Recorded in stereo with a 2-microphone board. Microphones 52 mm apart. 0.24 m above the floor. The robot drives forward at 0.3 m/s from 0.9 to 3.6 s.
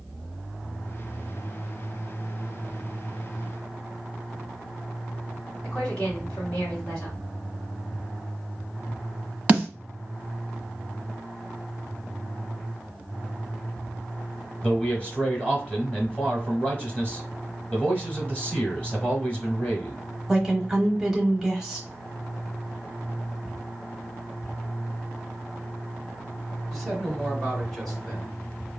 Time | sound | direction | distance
5.6 | a woman speaking | 15° left (ahead or behind) | 2 m
9.5 | a snare drum | 30° right (ahead or behind) | 0.9 m
14.6 | a man speaking | 25° left (ahead or behind) | 1.2 m
20.3 | a woman speaking | 10° right (ahead or behind) | 0.9 m
26.7 | a man speaking | 5° left (ahead or behind) | 1.1 m